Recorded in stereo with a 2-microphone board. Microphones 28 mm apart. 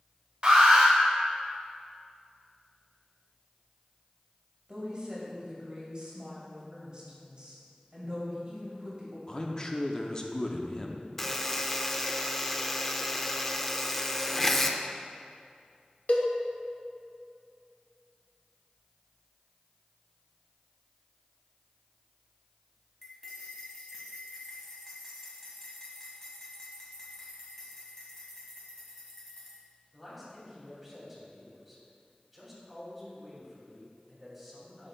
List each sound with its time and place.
0.4 s an alarm: 40° right (ahead or behind), 2 m
4.7 s a woman speaking: 35° right (ahead or behind), 3 m
9.3 s a man speaking: 25° left (ahead or behind), 0.8 m
11.2 s a buzzer: 15° left (ahead or behind), 0.5 m
16.1 s a cowbell: 55° left (ahead or behind), 1.0 m
23.0 s cutlery clinking: 10° left (ahead or behind), 2 m
29.9 s a man speaking: 5° right (ahead or behind), 3 m